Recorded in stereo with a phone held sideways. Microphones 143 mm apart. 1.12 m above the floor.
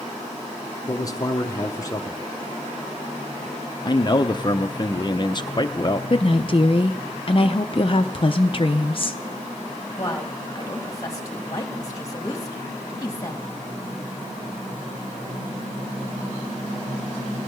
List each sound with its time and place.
0.9 s a man speaking: 25° left (ahead or behind), 0.9 m
3.9 s a man speaking: 35° left (ahead or behind), 0.7 m
6.1 s a woman speaking: 40° left (ahead or behind), 0.6 m
10.0 s a woman speaking: 25° left (ahead or behind), 1.7 m